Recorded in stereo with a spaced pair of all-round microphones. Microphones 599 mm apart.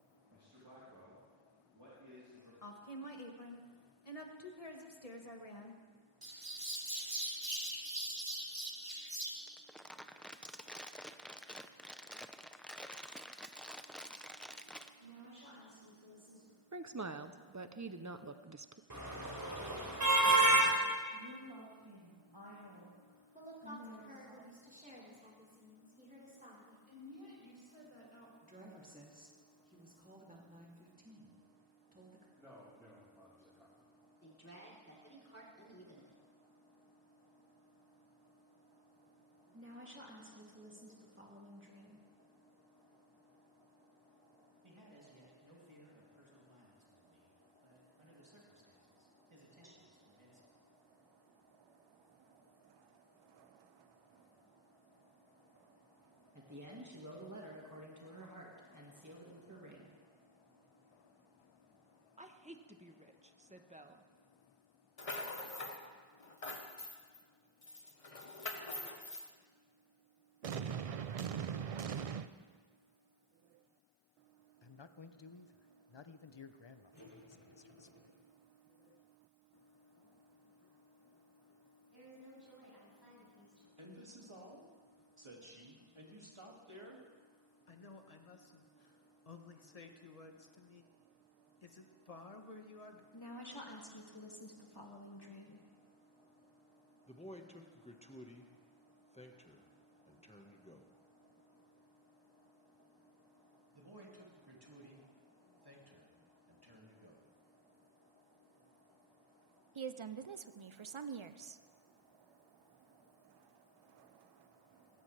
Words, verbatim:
Mister Blackwell, what is... Off came my apron, and up two pairs of stairs I ran. Frank smiled, but he did not look displeased. You love him, I know. Philip got the girl used to share these magazines. He heard the sound. And yet you said that out. Driver says he was called about nine fifteen. Told the... No, no, not the cop. They dragged Bethany Cartman with him. Now I shall ask you to listen to the following dream. He had as yet no fear of personal violence in me, but under the circumstances, his intentions were innocent. At the end, she wrote a letter according to her heart and sealed it with her ring. I hate to be rich, said Belle. I'm not going to do either. Not even dear grandmother, said Mister Johnson. There is no joy outside of these. And this is all? Said she. And you stopped there? I know I mustn't. Only say two words to me. Is it far where you are? Now I shall ask you to listen to the following dream. The boy took the gratuity, thanked her, and turned to go. The boy took the gratuity, thanked her, and turned to go. He has done business with me for some years.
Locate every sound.
0.3 s a man speaking: 40° right (ahead or behind), 3.5 m
2.6 s a woman speaking: 80° left, 1.6 m
6.2 s a bird: 35° right (ahead or behind), 1.8 m
9.5 s crumpling: centre (ahead or behind), 0.6 m
15.0 s a woman speaking: 80° right, 3.5 m
16.7 s a woman speaking: 30° right (ahead or behind), 0.7 m
18.9 s a car horn: 35° right (ahead or behind), 2.5 m
21.1 s a woman speaking: 40° right (ahead or behind), 3 m
23.4 s a woman speaking: 15° right (ahead or behind), 4 m
26.9 s a woman speaking: 55° right (ahead or behind), 5 m
28.4 s a woman speaking: 15° right (ahead or behind), 2.5 m
32.4 s a man speaking: 5° right (ahead or behind), 6 m
34.2 s a woman speaking: 25° left (ahead or behind), 3.5 m
39.5 s a woman speaking: 20° right (ahead or behind), 2.5 m
44.6 s a man speaking: 50° right (ahead or behind), 3 m
49.6 s a cowbell: 30° right (ahead or behind), 2.5 m
56.4 s a man speaking: 30° right (ahead or behind), 1.8 m
62.2 s a woman speaking: 10° right (ahead or behind), 1.0 m
65.0 s a rattle: 70° left (ahead or behind), 1.2 m
70.4 s an explosion: 70° right (ahead or behind), 0.6 m
74.6 s a man speaking: 50° left (ahead or behind), 0.6 m
76.9 s cutlery clinking: 40° left (ahead or behind), 3 m
81.9 s a woman speaking: 40° right (ahead or behind), 8 m
83.8 s a man speaking: 55° right (ahead or behind), 2.5 m
87.7 s a man speaking: 85° left, 1.3 m
93.1 s a woman speaking: 40° left (ahead or behind), 2 m
97.1 s a man speaking: 10° left (ahead or behind), 1.3 m
103.7 s a man speaking: 40° right (ahead or behind), 2.5 m
109.8 s a woman speaking: 55° right (ahead or behind), 0.6 m